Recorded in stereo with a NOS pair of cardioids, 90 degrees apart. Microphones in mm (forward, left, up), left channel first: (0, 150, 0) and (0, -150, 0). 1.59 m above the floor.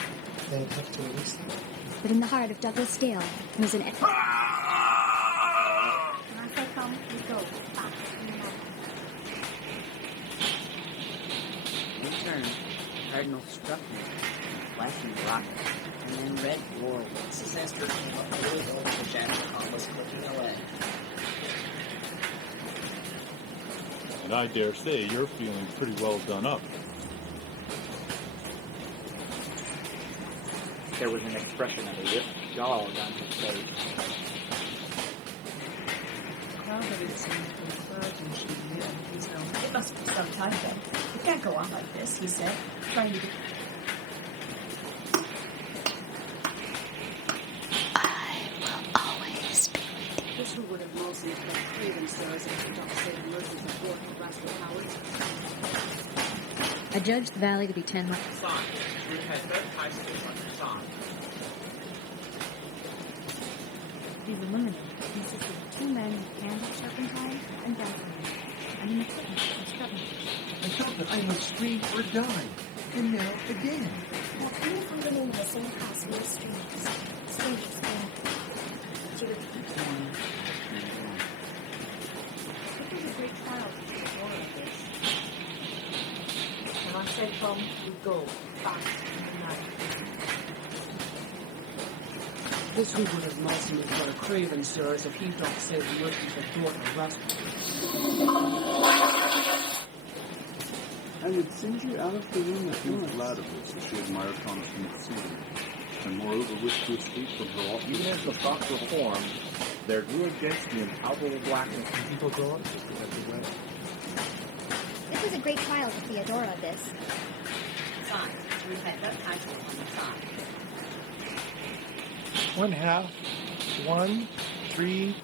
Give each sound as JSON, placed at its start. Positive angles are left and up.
{"t": 0.5, "sound": "a man speaking", "azimuth_deg": -40, "distance_m": 1.3}
{"t": 2.0, "sound": "a woman speaking", "azimuth_deg": 30, "distance_m": 0.6}
{"t": 4.0, "sound": "a scream", "azimuth_deg": 65, "distance_m": 2.0}
{"t": 6.3, "sound": "a woman speaking", "azimuth_deg": -65, "distance_m": 1.3}
{"t": 12.0, "sound": "a man speaking", "azimuth_deg": 60, "distance_m": 0.6}
{"t": 17.2, "sound": "a man speaking", "azimuth_deg": 65, "distance_m": 1.7}
{"t": 24.2, "sound": "a man speaking", "azimuth_deg": 20, "distance_m": 0.5}
{"t": 26.8, "sound": "keys jangling", "azimuth_deg": -55, "distance_m": 1.9}
{"t": 31.0, "sound": "a man speaking", "azimuth_deg": -5, "distance_m": 0.8}
{"t": 36.5, "sound": "a woman speaking", "azimuth_deg": 50, "distance_m": 0.9}
{"t": 39.6, "sound": "a woman speaking", "azimuth_deg": -60, "distance_m": 1.9}
{"t": 45.1, "sound": "a clap", "azimuth_deg": -60, "distance_m": 1.2}
{"t": 48.0, "sound": "whispering", "azimuth_deg": 0, "distance_m": 0.7}
{"t": 50.4, "sound": "a woman speaking", "azimuth_deg": -65, "distance_m": 1.5}
{"t": 56.9, "sound": "a woman speaking", "azimuth_deg": 35, "distance_m": 0.5}
{"t": 58.3, "sound": "a woman speaking", "azimuth_deg": 70, "distance_m": 1.8}
{"t": 64.3, "sound": "a woman speaking", "azimuth_deg": 45, "distance_m": 0.6}
{"t": 70.6, "sound": "a man speaking", "azimuth_deg": 30, "distance_m": 1.2}
{"t": 74.6, "sound": "a woman speaking", "azimuth_deg": 65, "distance_m": 1.7}
{"t": 79.5, "sound": "a man speaking", "azimuth_deg": 70, "distance_m": 0.9}
{"t": 82.8, "sound": "a woman speaking", "azimuth_deg": 50, "distance_m": 0.9}
{"t": 86.8, "sound": "a woman speaking", "azimuth_deg": 70, "distance_m": 1.8}
{"t": 92.8, "sound": "a woman speaking", "azimuth_deg": -70, "distance_m": 0.9}
{"t": 97.3, "sound": "a toilet flushing", "azimuth_deg": 15, "distance_m": 0.6}
{"t": 101.2, "sound": "a woman speaking", "azimuth_deg": 25, "distance_m": 0.8}
{"t": 102.8, "sound": "a man speaking", "azimuth_deg": 15, "distance_m": 0.8}
{"t": 107.9, "sound": "a man speaking", "azimuth_deg": -35, "distance_m": 0.7}
{"t": 112.0, "sound": "a man speaking", "azimuth_deg": 70, "distance_m": 0.7}
{"t": 115.1, "sound": "a woman speaking", "azimuth_deg": 25, "distance_m": 0.6}
{"t": 118.0, "sound": "a woman speaking", "azimuth_deg": -65, "distance_m": 2.0}
{"t": 122.6, "sound": "a man speaking", "azimuth_deg": -30, "distance_m": 0.5}